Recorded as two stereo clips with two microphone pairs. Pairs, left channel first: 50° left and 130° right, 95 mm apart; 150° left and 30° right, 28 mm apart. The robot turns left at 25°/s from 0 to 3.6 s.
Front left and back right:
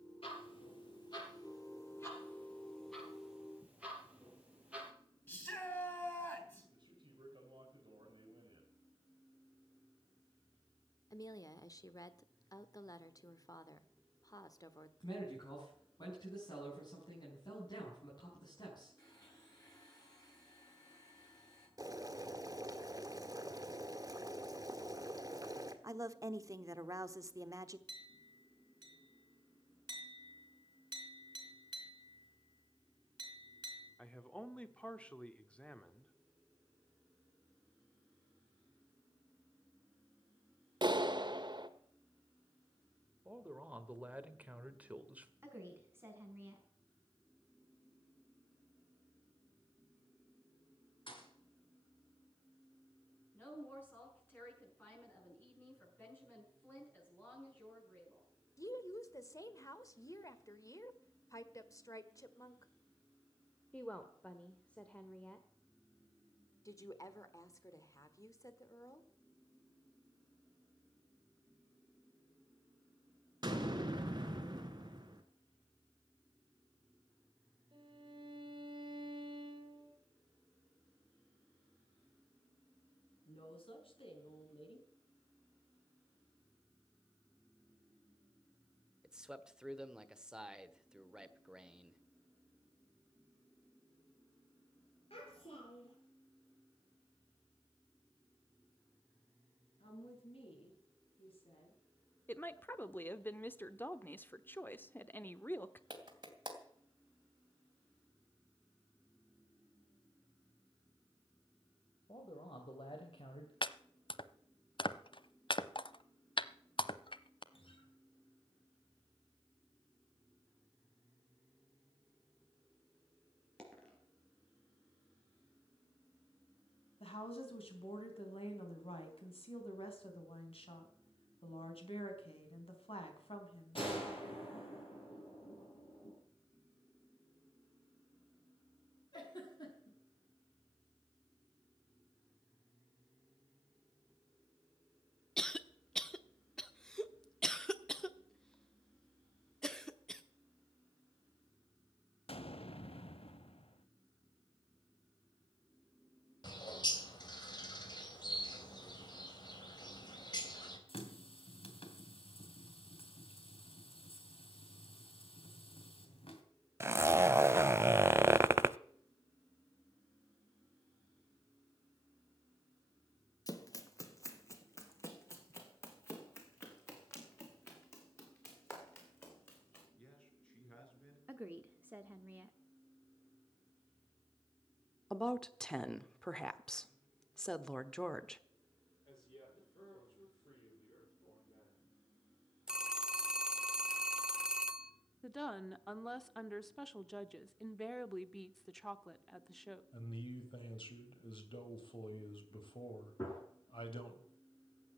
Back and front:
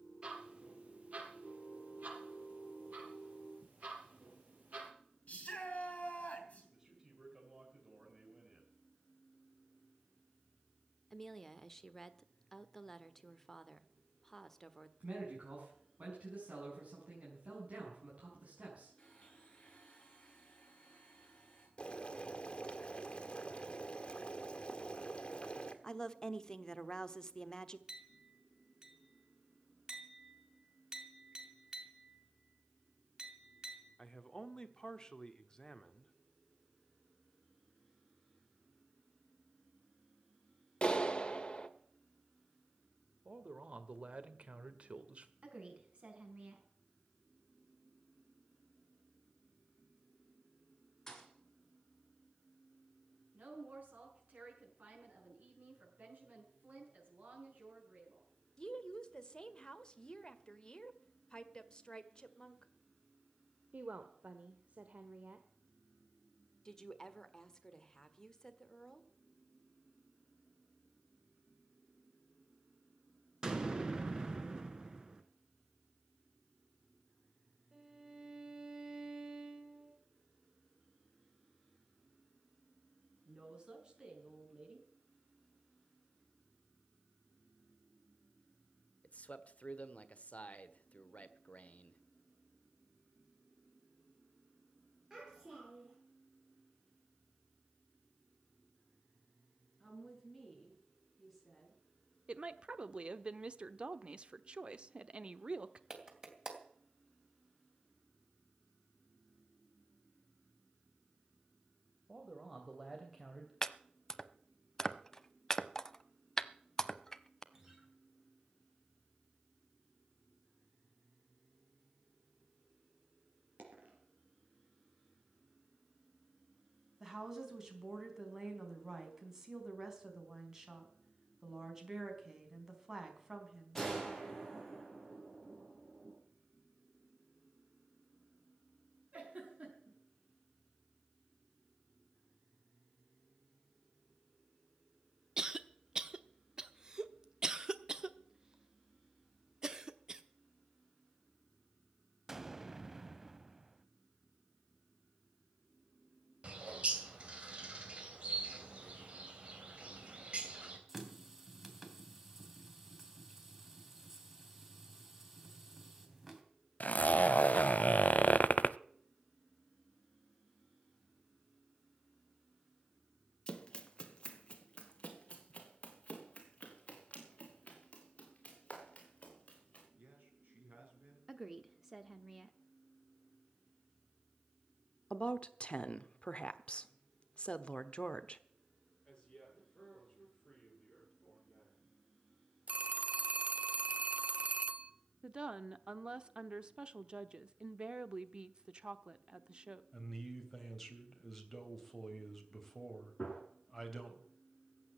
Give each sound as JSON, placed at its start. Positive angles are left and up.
{"t": 0.2, "sound": "ticking", "azimuth_deg": 30, "distance_m": 4.5}
{"t": 5.3, "sound": "a shout", "azimuth_deg": 115, "distance_m": 6.5}
{"t": 6.7, "sound": "a man speaking", "azimuth_deg": -100, "distance_m": 3.5}
{"t": 11.1, "sound": "a woman speaking", "azimuth_deg": 80, "distance_m": 1.1}
{"t": 15.0, "sound": "a man speaking", "azimuth_deg": 5, "distance_m": 5.0}
{"t": 19.0, "sound": "a blender", "azimuth_deg": 95, "distance_m": 7.5}
{"t": 21.8, "sound": "boiling", "azimuth_deg": -170, "distance_m": 1.9}
{"t": 25.8, "sound": "a woman speaking", "azimuth_deg": -160, "distance_m": 0.9}
{"t": 27.9, "sound": "a clink", "azimuth_deg": -95, "distance_m": 4.0}
{"t": 34.0, "sound": "a man speaking", "azimuth_deg": 115, "distance_m": 1.2}
{"t": 40.8, "sound": "a clap", "azimuth_deg": -160, "distance_m": 1.3}
{"t": 43.2, "sound": "a man speaking", "azimuth_deg": -60, "distance_m": 1.5}
{"t": 45.4, "sound": "a woman speaking", "azimuth_deg": -70, "distance_m": 5.0}
{"t": 51.1, "sound": "a thud", "azimuth_deg": 75, "distance_m": 3.5}
{"t": 53.3, "sound": "a woman speaking", "azimuth_deg": -20, "distance_m": 6.5}
{"t": 58.6, "sound": "a woman speaking", "azimuth_deg": 95, "distance_m": 1.4}
{"t": 63.7, "sound": "a woman speaking", "azimuth_deg": -30, "distance_m": 1.2}
{"t": 66.7, "sound": "a woman speaking", "azimuth_deg": 90, "distance_m": 1.6}
{"t": 73.4, "sound": "an explosion", "azimuth_deg": -90, "distance_m": 2.0}
{"t": 77.7, "sound": "a violin", "azimuth_deg": -95, "distance_m": 4.5}
{"t": 83.2, "sound": "a woman speaking", "azimuth_deg": 30, "distance_m": 4.5}
{"t": 89.0, "sound": "a man speaking", "azimuth_deg": 145, "distance_m": 1.2}
{"t": 95.1, "sound": "a child speaking", "azimuth_deg": 50, "distance_m": 6.0}
{"t": 99.8, "sound": "a woman speaking", "azimuth_deg": 60, "distance_m": 6.0}
{"t": 102.3, "sound": "a woman speaking", "azimuth_deg": -10, "distance_m": 0.9}
{"t": 105.9, "sound": "a clap", "azimuth_deg": -95, "distance_m": 3.0}
{"t": 112.1, "sound": "a man speaking", "azimuth_deg": 60, "distance_m": 2.0}
{"t": 113.6, "sound": "chopping", "azimuth_deg": 80, "distance_m": 0.7}
{"t": 117.5, "sound": "a guitar", "azimuth_deg": 40, "distance_m": 3.5}
{"t": 123.6, "sound": "a dropped coin", "azimuth_deg": -35, "distance_m": 4.5}
{"t": 127.0, "sound": "a woman speaking", "azimuth_deg": 45, "distance_m": 4.0}
{"t": 133.8, "sound": "a gunshot", "azimuth_deg": 70, "distance_m": 8.0}
{"t": 139.1, "sound": "a giggle", "azimuth_deg": 5, "distance_m": 6.0}
{"t": 145.4, "sound": "a cough", "azimuth_deg": -25, "distance_m": 0.9}
{"t": 152.3, "sound": "an explosion", "azimuth_deg": 45, "distance_m": 0.7}
{"t": 156.4, "sound": "a bird", "azimuth_deg": 15, "distance_m": 3.0}
{"t": 160.9, "sound": "a running tap", "azimuth_deg": 50, "distance_m": 2.5}
{"t": 166.8, "sound": "a zipper", "azimuth_deg": 170, "distance_m": 0.5}
{"t": 173.5, "sound": "running footsteps", "azimuth_deg": 95, "distance_m": 1.0}
{"t": 180.0, "sound": "a man speaking", "azimuth_deg": -30, "distance_m": 6.0}
{"t": 181.3, "sound": "a woman speaking", "azimuth_deg": -95, "distance_m": 1.0}
{"t": 185.1, "sound": "a woman speaking", "azimuth_deg": 130, "distance_m": 1.0}
{"t": 189.1, "sound": "a woman speaking", "azimuth_deg": 85, "distance_m": 9.0}
{"t": 192.7, "sound": "a phone ringing", "azimuth_deg": -50, "distance_m": 1.0}
{"t": 195.2, "sound": "a woman speaking", "azimuth_deg": -40, "distance_m": 0.9}
{"t": 199.9, "sound": "a man speaking", "azimuth_deg": 70, "distance_m": 3.0}
{"t": 203.2, "sound": "a gunshot", "azimuth_deg": 100, "distance_m": 7.5}